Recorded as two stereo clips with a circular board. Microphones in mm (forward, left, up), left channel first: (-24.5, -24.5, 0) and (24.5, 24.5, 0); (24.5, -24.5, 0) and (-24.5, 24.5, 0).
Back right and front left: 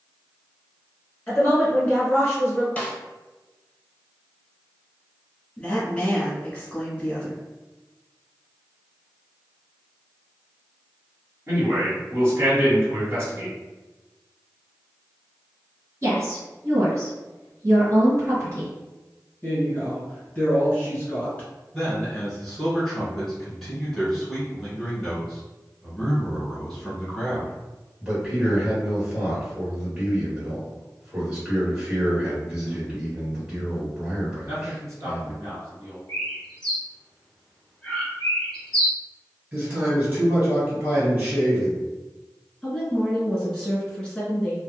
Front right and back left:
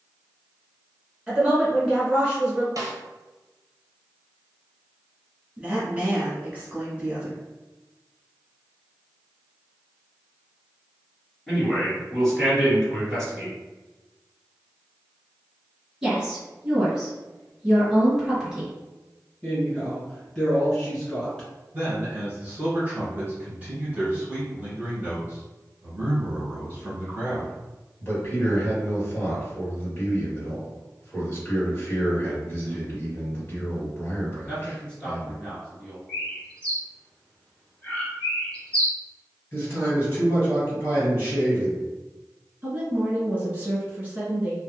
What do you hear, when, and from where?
1.3 s a woman speaking: 165° right, 1.1 m
2.8 s a snare drum: 155° left, 0.7 m
5.6 s a woman speaking: 170° left, 1.2 m
11.5 s a man speaking: 35° left, 1.8 m
16.0 s a woman speaking: 55° left, 2.0 m
19.4 s a woman speaking: 115° right, 1.5 m
21.7 s a man speaking: 140° left, 1.7 m
28.0 s a man speaking: 15° right, 1.8 m
34.4 s a man speaking: 30° left, 1.5 m
36.1 s a bird: 80° right, 0.9 m
39.5 s a man speaking: 10° right, 1.7 m
42.6 s a woman speaking: 160° left, 1.1 m